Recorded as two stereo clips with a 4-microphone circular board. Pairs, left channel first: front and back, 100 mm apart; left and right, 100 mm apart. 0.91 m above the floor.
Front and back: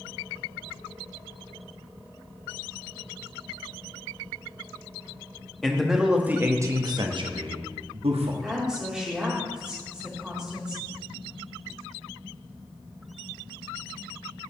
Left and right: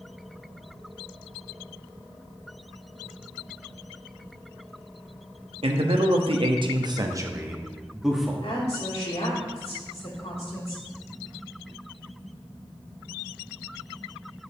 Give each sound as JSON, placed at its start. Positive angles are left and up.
{"t": 5.6, "sound": "a man speaking", "azimuth_deg": -90, "distance_m": 1.1}
{"t": 8.4, "sound": "a woman speaking", "azimuth_deg": 100, "distance_m": 2.5}